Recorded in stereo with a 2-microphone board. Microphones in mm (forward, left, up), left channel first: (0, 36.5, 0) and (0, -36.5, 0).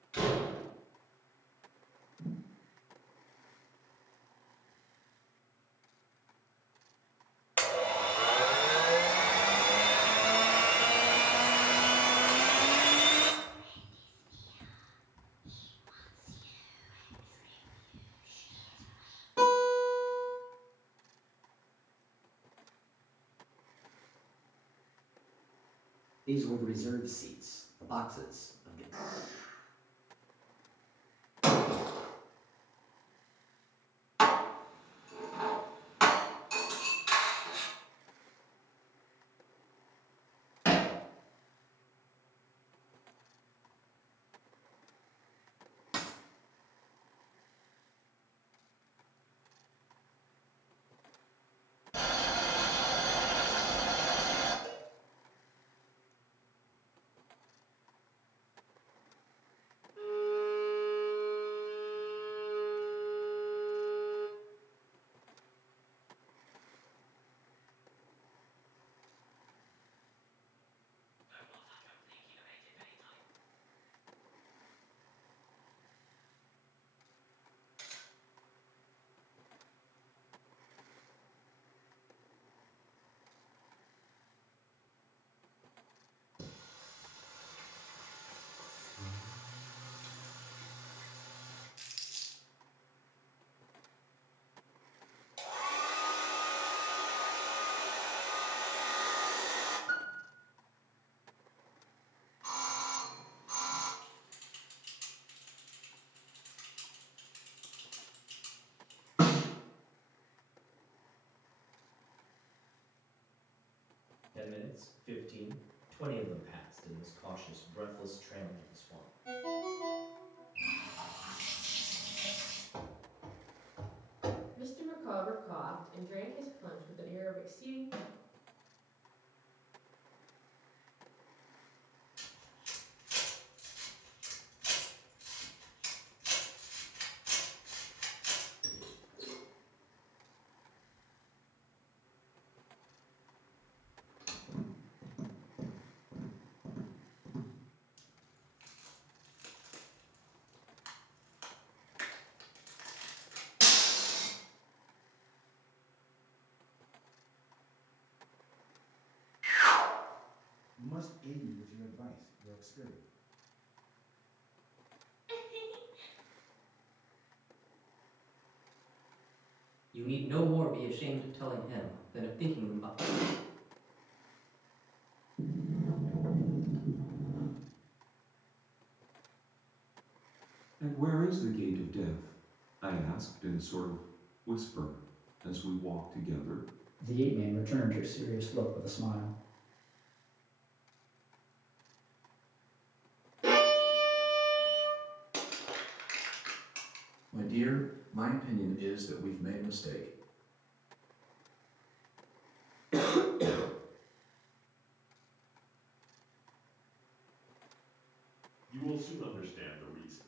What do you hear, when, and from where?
0.1 s a door slam: 15° left (ahead or behind), 1.3 m
2.2 s a thud: 45° right (ahead or behind), 1.0 m
7.6 s a blender: 20° left (ahead or behind), 0.5 m
13.4 s whispering: 25° right (ahead or behind), 1.1 m
19.4 s a guitar: 20° right (ahead or behind), 1.7 m
26.3 s a man speaking: 30° right (ahead or behind), 1.5 m
28.9 s a gunshot: 55° right (ahead or behind), 1.4 m
31.4 s breaking glass: 20° right (ahead or behind), 0.7 m
34.2 s dishes clattering: 5° left (ahead or behind), 0.8 m
40.6 s hammering: 30° left (ahead or behind), 0.8 m
45.9 s a dropped coin: 5° right (ahead or behind), 0.9 m
51.9 s boiling: 35° left (ahead or behind), 1.5 m
54.6 s a cowbell: 60° right (ahead or behind), 0.8 m
60.0 s a violin: 15° left (ahead or behind), 0.6 m
71.3 s whispering: centre (ahead or behind), 1.7 m
77.8 s a camera shutter: 5° left (ahead or behind), 1.0 m
86.4 s singing: 35° right (ahead or behind), 0.7 m
91.8 s crumpling: 5° right (ahead or behind), 1.1 m
95.4 s a hair dryer: 80° right, 0.9 m
99.9 s a piano: 50° right (ahead or behind), 0.6 m
102.4 s a doorbell: 20° left (ahead or behind), 1.5 m
104.0 s typing on a keyboard: centre (ahead or behind), 1.8 m
109.2 s a snare drum: 30° right (ahead or behind), 1.9 m
114.3 s a man speaking: 25° right (ahead or behind), 1.5 m
119.2 s a ringtone: 20° left (ahead or behind), 0.8 m
120.5 s a running tap: 15° right (ahead or behind), 1.7 m
122.7 s running footsteps: 30° right (ahead or behind), 0.6 m; by 124.5 s 85° right, 1.1 m
124.6 s a woman speaking: 40° right (ahead or behind), 1.8 m
127.9 s a snare drum: 5° right (ahead or behind), 2.0 m
132.2 s a camera shutter: 15° left (ahead or behind), 1.9 m
138.6 s a squeak: 30° right (ahead or behind), 0.7 m
144.5 s tapping: 60° right (ahead or behind), 1.2 m
148.0 s a crack: 30° right (ahead or behind), 0.9 m
153.6 s breaking glass: 30° right (ahead or behind), 1.3 m
159.4 s a whoosh: centre (ahead or behind), 0.8 m
160.8 s a man speaking: 10° right (ahead or behind), 2.0 m
165.3 s a giggle: 15° right (ahead or behind), 1.6 m
169.9 s a man speaking: 5° right (ahead or behind), 1.6 m
173.0 s an explosion: 10° right (ahead or behind), 0.9 m
175.4 s a sliding door: 30° right (ahead or behind), 0.7 m
180.8 s a man speaking: 20° right (ahead or behind), 1.3 m
187.0 s a man speaking: 25° right (ahead or behind), 1.7 m
193.4 s a violin: 60° right (ahead or behind), 0.7 m
195.3 s crushing: 20° right (ahead or behind), 0.9 m
197.3 s a man speaking: 35° right (ahead or behind), 1.4 m
202.9 s a cough: 10° right (ahead or behind), 1.4 m
208.7 s a man speaking: 20° left (ahead or behind), 1.8 m